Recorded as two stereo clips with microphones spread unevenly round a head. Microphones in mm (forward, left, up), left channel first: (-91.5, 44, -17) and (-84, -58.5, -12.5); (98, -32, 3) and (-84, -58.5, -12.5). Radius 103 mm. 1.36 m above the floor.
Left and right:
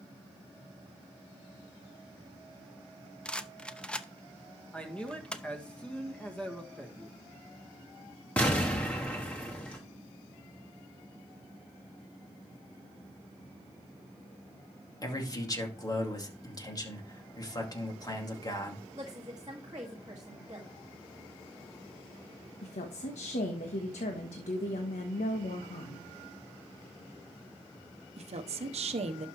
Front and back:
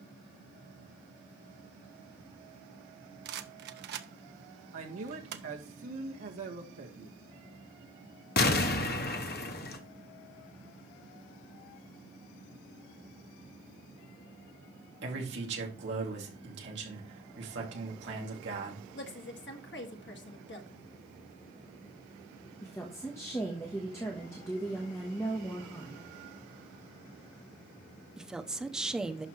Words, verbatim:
I knew it as soon as I looked at you. Every feature glowed with intention, reflecting the plans of God. Looks as if some crazy person built it. He felt such shame that he determined to do the young man no more harm. He felt such shame that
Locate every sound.
3.2 s a rattle: 175° left, 0.8 m
4.7 s a man speaking: 175° left, 2 m
8.4 s an explosion: 15° left, 0.9 m
15.0 s a man speaking: 145° left, 2 m
18.9 s a woman speaking: 15° right, 1.8 m
22.6 s a woman speaking: 85° left, 1.1 m
28.2 s a woman speaking: 90° right, 0.9 m